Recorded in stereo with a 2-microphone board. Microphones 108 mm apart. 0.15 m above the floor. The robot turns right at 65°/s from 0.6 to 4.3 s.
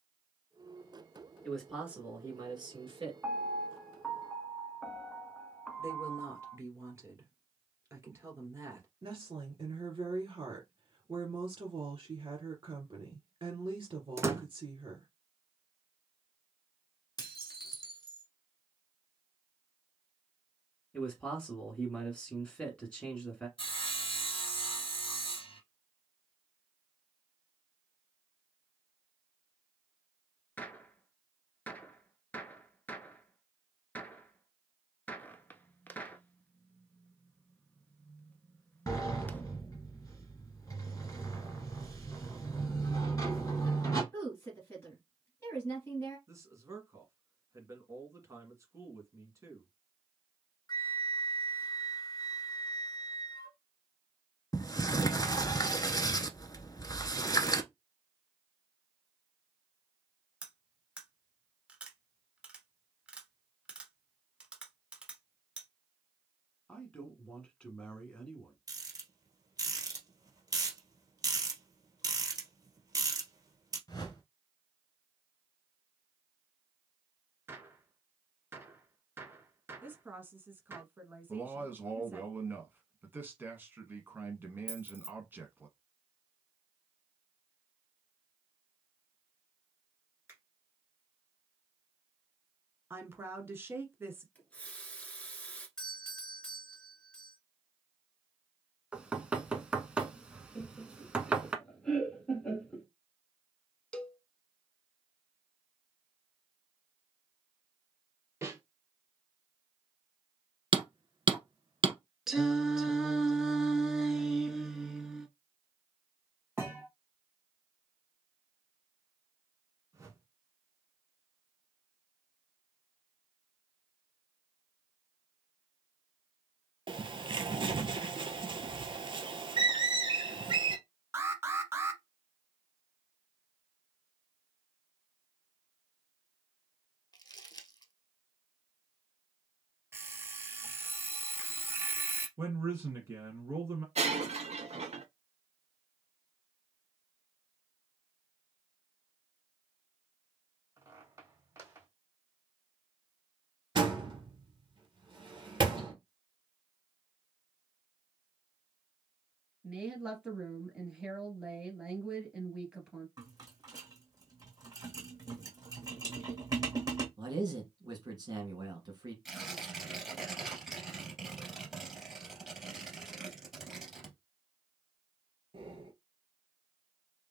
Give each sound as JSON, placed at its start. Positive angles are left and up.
{"t": 1.4, "sound": "a man speaking", "azimuth_deg": 165, "distance_m": 2.5}
{"t": 3.2, "sound": "a piano", "side_deg": -15, "distance_m": 0.9}
{"t": 5.8, "sound": "a woman speaking", "side_deg": -25, "distance_m": 2.5}
{"t": 9.0, "sound": "a woman speaking", "side_deg": -45, "distance_m": 1.9}
{"t": 14.2, "sound": "a door slam", "side_deg": -25, "distance_m": 0.9}
{"t": 17.2, "sound": "dishes clattering", "side_deg": 40, "distance_m": 1.0}
{"t": 20.9, "sound": "a man speaking", "side_deg": 10, "distance_m": 1.4}
{"t": 23.6, "sound": "sawing", "side_deg": 55, "distance_m": 1.2}
{"t": 30.6, "sound": "a gunshot", "side_deg": 15, "distance_m": 0.7}
{"t": 35.2, "sound": "a squeak", "side_deg": 20, "distance_m": 0.6}
{"t": 38.9, "sound": "a sliding door", "side_deg": 30, "distance_m": 1.9}
{"t": 44.1, "sound": "a woman speaking", "side_deg": 25, "distance_m": 2.0}
{"t": 46.3, "sound": "a man speaking", "side_deg": -30, "distance_m": 1.9}
{"t": 50.7, "sound": "a flute", "side_deg": 40, "distance_m": 0.6}
{"t": 54.5, "sound": "a sliding door", "side_deg": 35, "distance_m": 0.6}
{"t": 60.4, "sound": "cutlery clinking", "side_deg": -10, "distance_m": 1.3}
{"t": 66.7, "sound": "a man speaking", "side_deg": 10, "distance_m": 1.5}
{"t": 68.7, "sound": "a rattle", "side_deg": -35, "distance_m": 1.4}
{"t": 73.9, "sound": "a whoosh", "side_deg": 40, "distance_m": 1.2}
{"t": 77.5, "sound": "a gunshot", "side_deg": -20, "distance_m": 1.3}
{"t": 79.8, "sound": "a woman speaking", "side_deg": -15, "distance_m": 1.1}
{"t": 81.3, "sound": "a man speaking", "side_deg": -20, "distance_m": 1.3}
{"t": 84.7, "sound": "keys jangling", "side_deg": 20, "distance_m": 0.7}
{"t": 90.3, "sound": "a finger snap", "side_deg": -25, "distance_m": 2.0}
{"t": 92.9, "sound": "a woman speaking", "side_deg": -20, "distance_m": 1.4}
{"t": 94.3, "sound": "a running tap", "side_deg": 10, "distance_m": 1.5}
{"t": 95.8, "sound": "a doorbell", "side_deg": 5, "distance_m": 2.0}
{"t": 98.9, "sound": "knocking", "side_deg": -10, "distance_m": 0.9}
{"t": 100.5, "sound": "laughter", "side_deg": 5, "distance_m": 1.2}
{"t": 103.9, "sound": "a cowbell", "side_deg": 10, "distance_m": 0.5}
{"t": 108.4, "sound": "a snare drum", "side_deg": -25, "distance_m": 2.5}
{"t": 110.7, "sound": "hammering", "side_deg": -50, "distance_m": 1.0}
{"t": 112.3, "sound": "singing", "side_deg": -5, "distance_m": 0.9}
{"t": 116.6, "sound": "a thud", "side_deg": -20, "distance_m": 1.7}
{"t": 119.9, "sound": "a whoosh", "side_deg": -30, "distance_m": 1.5}
{"t": 126.9, "sound": "a bird", "side_deg": -50, "distance_m": 0.6}
{"t": 131.1, "sound": "an alarm", "side_deg": -25, "distance_m": 0.9}
{"t": 137.1, "sound": "crumpling", "side_deg": 40, "distance_m": 0.8}
{"t": 139.9, "sound": "an alarm clock", "side_deg": -20, "distance_m": 1.1}
{"t": 142.4, "sound": "a man speaking", "side_deg": -30, "distance_m": 1.2}
{"t": 143.9, "sound": "breaking glass", "side_deg": -75, "distance_m": 1.2}
{"t": 150.8, "sound": "a squeak", "side_deg": -25, "distance_m": 2.5}
{"t": 153.8, "sound": "a door slam", "side_deg": -45, "distance_m": 2.0}
{"t": 159.6, "sound": "a woman speaking", "side_deg": -5, "distance_m": 2.5}
{"t": 163.2, "sound": "a rattle", "side_deg": -35, "distance_m": 2.0}
{"t": 167.2, "sound": "a man speaking", "side_deg": -40, "distance_m": 1.5}
{"t": 169.2, "sound": "tearing paper", "side_deg": -5, "distance_m": 2.5}
{"t": 175.5, "sound": "breathing", "side_deg": -50, "distance_m": 1.2}